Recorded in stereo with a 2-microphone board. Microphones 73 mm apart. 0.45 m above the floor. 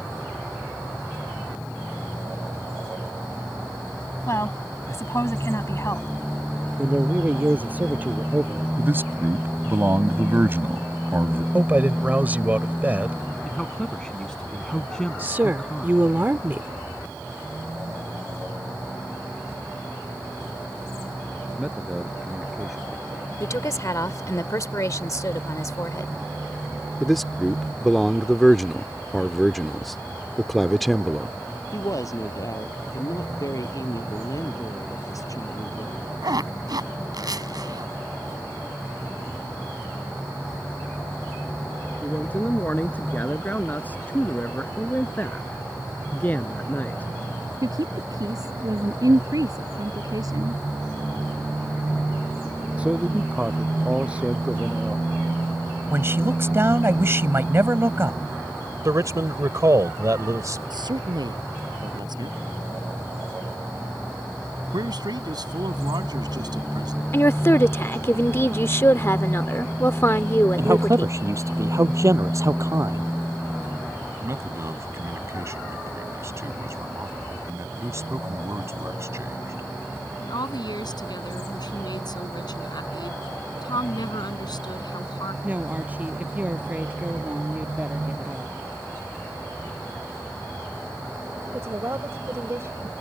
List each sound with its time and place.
4.3 s a woman speaking: 40° left (ahead or behind)
6.8 s a man speaking: 25° right (ahead or behind)
8.8 s a man speaking: 30° right (ahead or behind)
11.5 s a man speaking: 25° right (ahead or behind)
13.4 s a man speaking: 10° left (ahead or behind)
15.2 s a woman speaking: 30° right (ahead or behind)
21.5 s a man speaking: 5° right (ahead or behind)
23.4 s a woman speaking: 45° left (ahead or behind)
27.0 s a man speaking: centre (ahead or behind)
31.7 s a woman speaking: 50° left (ahead or behind)
36.2 s a zipper: 60° right (ahead or behind)
42.0 s a man speaking: 25° left (ahead or behind)
47.6 s a woman speaking: 55° right (ahead or behind)
52.8 s a man speaking: 15° right (ahead or behind)
55.9 s a man speaking: 35° right (ahead or behind)
58.9 s a man speaking: 50° right (ahead or behind)
60.7 s a man speaking: 75° right (ahead or behind)
64.7 s a man speaking: 70° right (ahead or behind)
67.1 s a woman speaking: 35° left (ahead or behind)
70.6 s a man speaking: 45° right (ahead or behind)
74.2 s a man speaking: 40° right (ahead or behind)
80.2 s a woman speaking: 70° left (ahead or behind)
85.4 s a woman speaking: 25° right (ahead or behind)
91.5 s a woman speaking: 40° right (ahead or behind)